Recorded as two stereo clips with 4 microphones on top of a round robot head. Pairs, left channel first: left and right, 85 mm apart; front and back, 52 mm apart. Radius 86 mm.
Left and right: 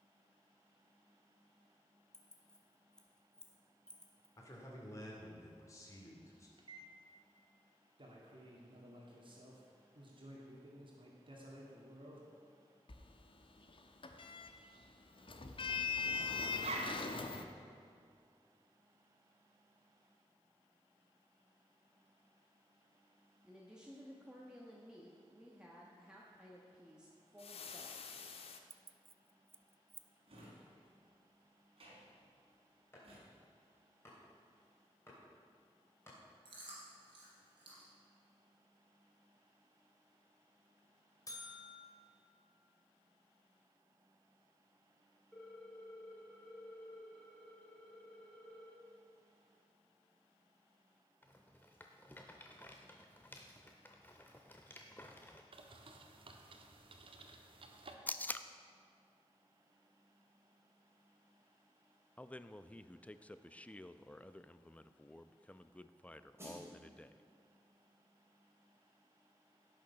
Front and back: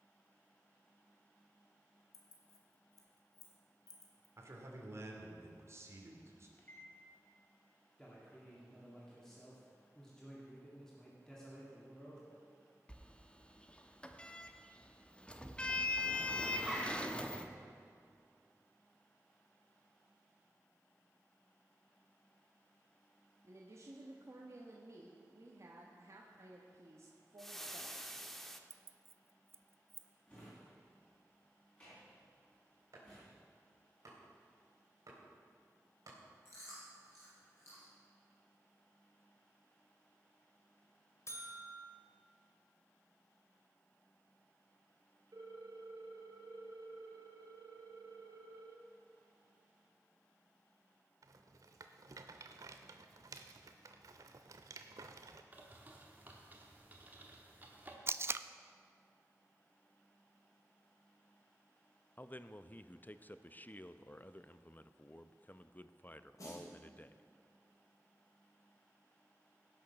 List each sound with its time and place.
2.1 s keys jangling: 5° left, 1.5 m
4.4 s a man speaking: 145° left, 2.5 m
6.6 s a microwave: 60° right, 1.7 m
8.0 s a man speaking: 80° right, 2.5 m
12.9 s a sliding door: 75° left, 0.9 m
16.6 s a zipper: 90° right, 1.2 m
23.4 s a woman speaking: 170° right, 1.2 m
27.4 s frying: 85° left, 0.9 m
28.7 s keys jangling: 150° right, 0.5 m
30.3 s a drawer: 70° right, 4 m
32.9 s chopping: 155° left, 3.5 m
36.5 s chewing: 55° right, 5 m
41.3 s a buzzer: 40° left, 1.8 m
45.3 s a ringtone: 175° left, 1.3 m
51.2 s a rattle: 165° left, 0.5 m
55.5 s a bird: 115° right, 1.0 m
58.1 s tape being pulled: 155° left, 0.5 m
62.2 s a man speaking: 25° left, 0.5 m
66.4 s a snare drum: 30° right, 4 m